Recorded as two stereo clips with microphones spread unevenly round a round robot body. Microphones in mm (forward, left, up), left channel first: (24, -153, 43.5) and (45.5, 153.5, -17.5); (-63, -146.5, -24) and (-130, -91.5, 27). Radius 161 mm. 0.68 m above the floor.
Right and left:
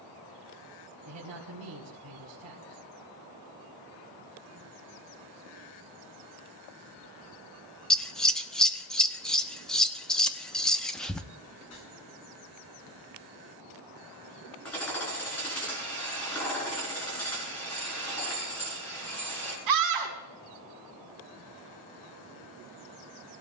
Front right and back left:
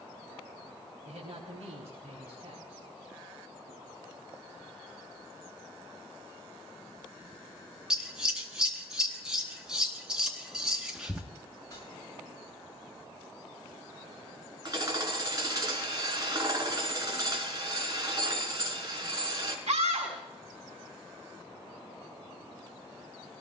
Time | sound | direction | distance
1.1 | a man speaking | 130° left | 3.5 m
7.9 | scissors | 10° left | 0.8 m
11.6 | a whoosh | 80° right | 8.5 m
14.7 | hammering | straight behind | 5 m
19.7 | a scream | 110° left | 5 m